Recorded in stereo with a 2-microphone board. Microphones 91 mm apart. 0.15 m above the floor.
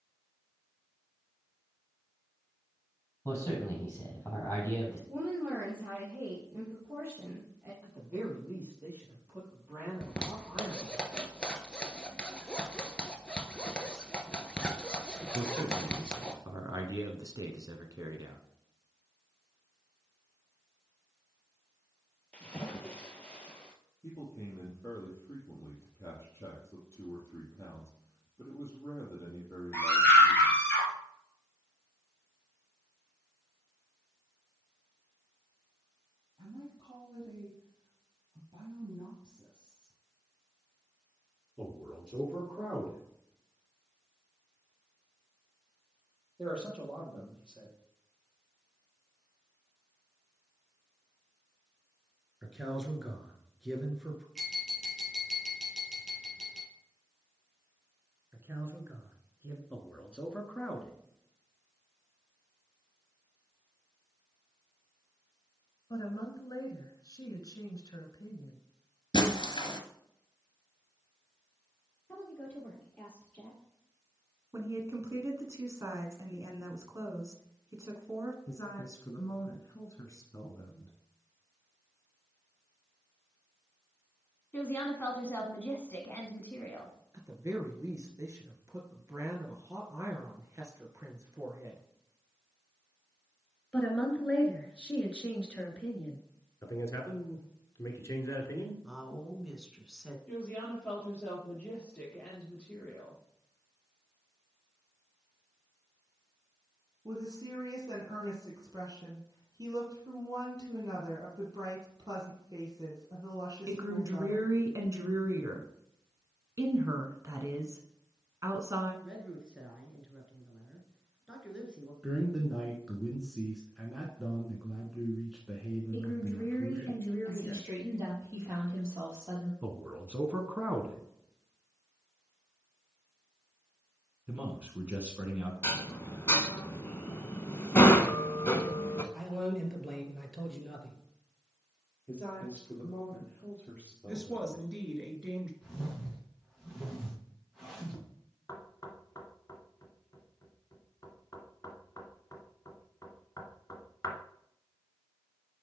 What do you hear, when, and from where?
3.2 s a man speaking: 25° left (ahead or behind), 4.5 m
5.1 s a woman speaking: 25° right (ahead or behind), 3 m
7.8 s a woman speaking: 20° right (ahead or behind), 4.5 m
10.0 s a zipper: 10° left (ahead or behind), 1.1 m
15.3 s a man speaking: 40° right (ahead or behind), 1.3 m
22.3 s a splash: 15° left (ahead or behind), 1.4 m
24.0 s a man speaking: 25° left (ahead or behind), 4.5 m
29.7 s a scream: 10° left (ahead or behind), 2.5 m
36.4 s a woman speaking: 50° right (ahead or behind), 2.5 m
41.6 s a man speaking: 10° right (ahead or behind), 3.5 m
46.4 s a man speaking: 10° right (ahead or behind), 3.5 m
52.4 s a man speaking: 5° right (ahead or behind), 1.9 m
54.4 s tapping: centre (ahead or behind), 4.5 m
58.3 s a man speaking: 25° right (ahead or behind), 1.9 m
59.7 s a man speaking: 10° left (ahead or behind), 1.5 m
65.9 s a woman speaking: 45° left (ahead or behind), 1.5 m
69.1 s breaking glass: 60° left (ahead or behind), 1.4 m
72.1 s a woman speaking: 15° left (ahead or behind), 3.5 m
74.5 s a woman speaking: 35° right (ahead or behind), 1.7 m
78.5 s a woman speaking: 35° left (ahead or behind), 2 m
84.5 s a woman speaking: 20° left (ahead or behind), 1.6 m
87.1 s a woman speaking: 35° right (ahead or behind), 2.5 m
93.7 s a woman speaking: 15° left (ahead or behind), 2.5 m
96.6 s a man speaking: 30° left (ahead or behind), 1.9 m
98.8 s a woman speaking: 5° right (ahead or behind), 1.5 m
100.3 s a woman speaking: 15° left (ahead or behind), 3 m
107.0 s a woman speaking: 45° right (ahead or behind), 4 m
113.7 s a woman speaking: 35° right (ahead or behind), 1.3 m
119.0 s a man speaking: 10° right (ahead or behind), 2.5 m
122.0 s a man speaking: centre (ahead or behind), 1.4 m
125.9 s a woman speaking: 25° left (ahead or behind), 2 m
127.2 s a woman speaking: 25° right (ahead or behind), 5 m
129.6 s a man speaking: 15° right (ahead or behind), 1.3 m
134.3 s a man speaking: 15° right (ahead or behind), 1.4 m
135.6 s dishes clattering: 25° left (ahead or behind), 0.9 m
139.1 s a man speaking: 5° left (ahead or behind), 2.5 m
142.1 s a woman speaking: 15° left (ahead or behind), 3 m
144.1 s a woman speaking: 10° right (ahead or behind), 2 m
145.6 s a whoosh: centre (ahead or behind), 3.5 m
148.5 s knocking: 40° left (ahead or behind), 1.7 m